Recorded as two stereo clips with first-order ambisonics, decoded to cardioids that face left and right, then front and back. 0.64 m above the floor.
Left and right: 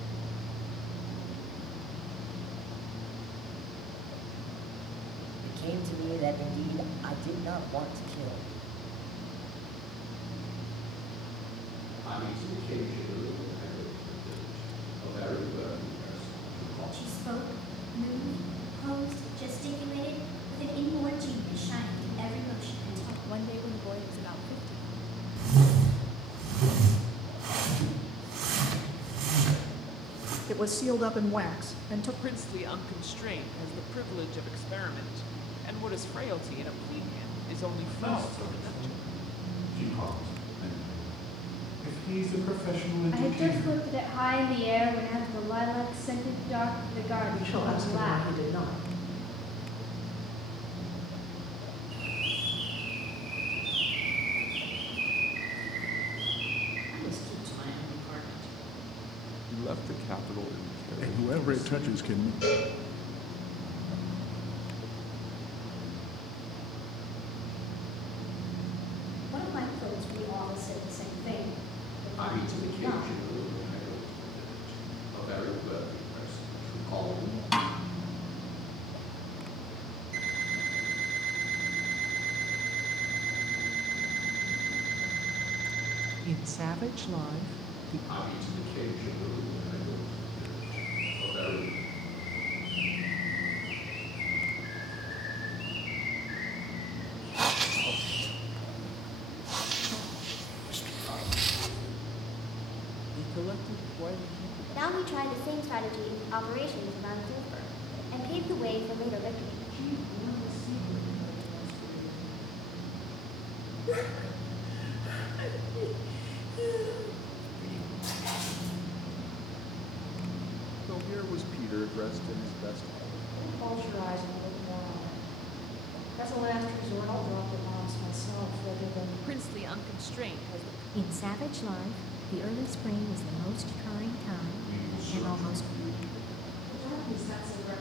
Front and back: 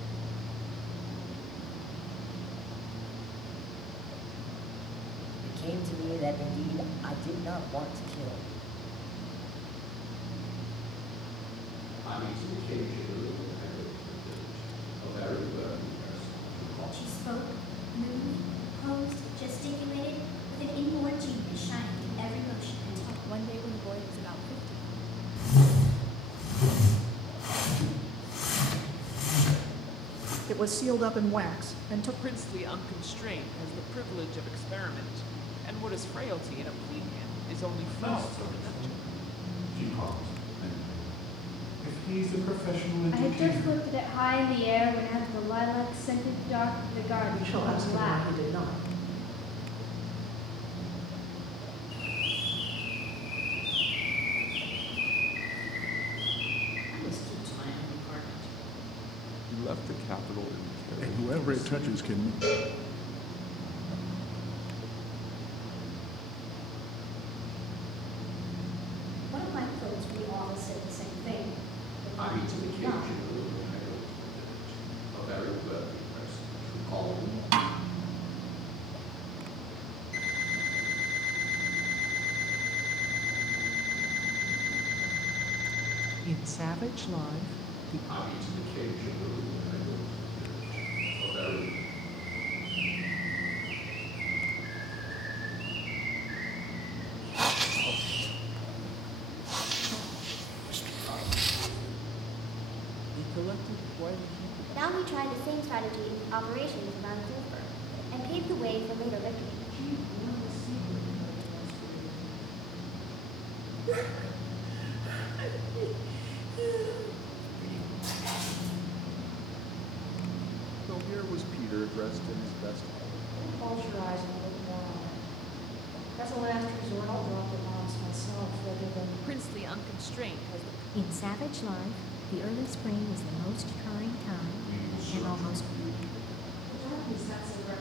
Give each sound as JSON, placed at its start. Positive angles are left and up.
{"t": 5.4, "sound": "a man speaking", "azimuth_deg": -90, "distance_m": 1.1}
{"t": 12.0, "sound": "a man speaking", "azimuth_deg": 10, "distance_m": 5.0}
{"t": 16.9, "sound": "a woman speaking", "azimuth_deg": -5, "distance_m": 4.0}
{"t": 23.3, "sound": "a woman speaking", "azimuth_deg": 110, "distance_m": 0.9}
{"t": 25.4, "sound": "a whoosh", "azimuth_deg": -45, "distance_m": 1.9}
{"t": 30.5, "sound": "a woman speaking", "azimuth_deg": 160, "distance_m": 0.5}
{"t": 32.2, "sound": "a woman speaking", "azimuth_deg": 70, "distance_m": 0.7}
{"t": 38.0, "sound": "a man speaking", "azimuth_deg": 45, "distance_m": 3.5}
{"t": 43.1, "sound": "a woman speaking", "azimuth_deg": 15, "distance_m": 1.1}
{"t": 47.3, "sound": "a woman speaking", "azimuth_deg": 135, "distance_m": 2.5}
{"t": 51.9, "sound": "a bird", "azimuth_deg": -15, "distance_m": 5.5}
{"t": 56.9, "sound": "a woman speaking", "azimuth_deg": -40, "distance_m": 2.5}
{"t": 59.5, "sound": "a man speaking", "azimuth_deg": 25, "distance_m": 0.5}
{"t": 61.0, "sound": "a man speaking", "azimuth_deg": 75, "distance_m": 0.6}
{"t": 62.4, "sound": "a cowbell", "azimuth_deg": 65, "distance_m": 7.0}
{"t": 69.3, "sound": "a woman speaking", "azimuth_deg": 110, "distance_m": 3.5}
{"t": 72.2, "sound": "a man speaking", "azimuth_deg": 90, "distance_m": 5.0}
{"t": 77.5, "sound": "a snare drum", "azimuth_deg": 170, "distance_m": 1.5}
{"t": 80.1, "sound": "an alarm clock", "azimuth_deg": -40, "distance_m": 4.5}
{"t": 86.2, "sound": "a woman speaking", "azimuth_deg": -95, "distance_m": 0.5}
{"t": 88.1, "sound": "a man speaking", "azimuth_deg": 90, "distance_m": 5.5}
{"t": 90.6, "sound": "a bird", "azimuth_deg": 95, "distance_m": 4.5}
{"t": 97.3, "sound": "breathing", "azimuth_deg": -115, "distance_m": 0.6}
{"t": 100.7, "sound": "whispering", "azimuth_deg": 180, "distance_m": 1.0}
{"t": 103.2, "sound": "a man speaking", "azimuth_deg": 150, "distance_m": 0.8}
{"t": 104.8, "sound": "a woman speaking", "azimuth_deg": 135, "distance_m": 1.8}
{"t": 109.7, "sound": "a woman speaking", "azimuth_deg": 90, "distance_m": 7.0}
{"t": 113.9, "sound": "laughter", "azimuth_deg": 140, "distance_m": 1.9}
{"t": 118.0, "sound": "a splash", "azimuth_deg": 70, "distance_m": 7.0}
{"t": 120.9, "sound": "a man speaking", "azimuth_deg": 145, "distance_m": 0.6}
{"t": 123.4, "sound": "a woman speaking", "azimuth_deg": 80, "distance_m": 3.0}
{"t": 129.3, "sound": "a woman speaking", "azimuth_deg": -115, "distance_m": 0.5}
{"t": 130.9, "sound": "a woman speaking", "azimuth_deg": 5, "distance_m": 0.5}
{"t": 134.6, "sound": "a man speaking", "azimuth_deg": 45, "distance_m": 7.5}
{"t": 136.7, "sound": "a woman speaking", "azimuth_deg": 70, "distance_m": 7.0}